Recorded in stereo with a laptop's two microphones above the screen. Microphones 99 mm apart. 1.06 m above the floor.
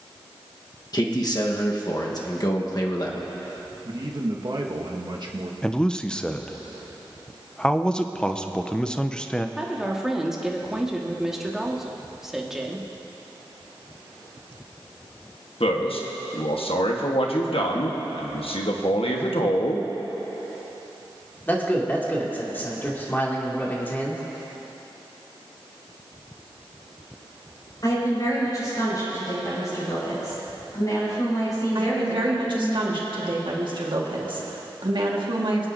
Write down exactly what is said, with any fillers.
Take these seven hundred florins and go and play roulette. And even the Bible and much more. And Lucy said, "How was it possible to misunderstand?" "How did our friends get acquainted with Mister Dalzell?" said Jane. "First, you are sorry for what you've done, and you see the folly of it all." "That's good, that's good," said the senator, smiling and rubbing his hands. "I have been very much astonished today by Mister Lopez, a man of whom I have seen very, very much astonished today by Mister Lopez, a man of whom I have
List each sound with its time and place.
0.9 s a man speaking: 45° left (ahead or behind), 1.1 m
3.9 s a man speaking: 50° right (ahead or behind), 1.4 m
5.6 s a man speaking: 10° left (ahead or behind), 0.5 m
9.6 s a woman speaking: 5° right (ahead or behind), 1.6 m
15.6 s a man speaking: 80° left, 1.2 m
21.5 s a man speaking: 20° left (ahead or behind), 2 m
27.8 s a woman speaking: 45° left (ahead or behind), 5 m
31.8 s a woman speaking: 55° right (ahead or behind), 1.5 m